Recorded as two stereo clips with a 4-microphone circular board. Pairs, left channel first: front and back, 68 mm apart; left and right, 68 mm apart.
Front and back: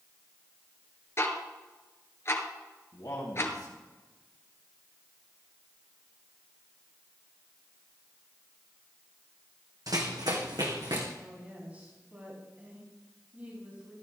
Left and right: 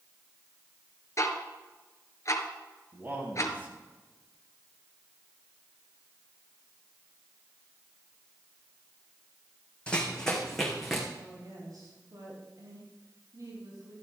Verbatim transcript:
One. Oh, yes, but a needlessly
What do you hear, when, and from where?
1.2 s ticking: 50° left, 1.5 m
2.9 s a man speaking: 30° right, 4 m
9.9 s running footsteps: 165° left, 2 m; by 11.1 s straight behind, 3 m
11.2 s a woman speaking: 110° right, 5 m